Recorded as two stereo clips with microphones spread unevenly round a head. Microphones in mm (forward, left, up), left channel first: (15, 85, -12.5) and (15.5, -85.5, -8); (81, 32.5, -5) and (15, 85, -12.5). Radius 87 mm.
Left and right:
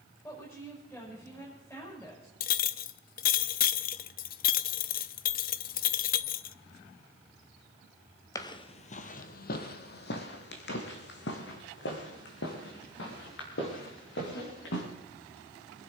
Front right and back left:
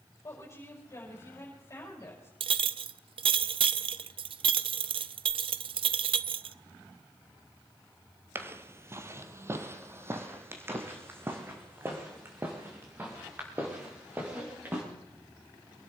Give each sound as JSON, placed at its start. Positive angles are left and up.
{"t": 0.2, "sound": "a woman speaking", "azimuth_deg": 15, "distance_m": 5.5}
{"t": 2.4, "sound": "a clink", "azimuth_deg": 130, "distance_m": 0.5}
{"t": 8.3, "sound": "footsteps", "azimuth_deg": 125, "distance_m": 1.0}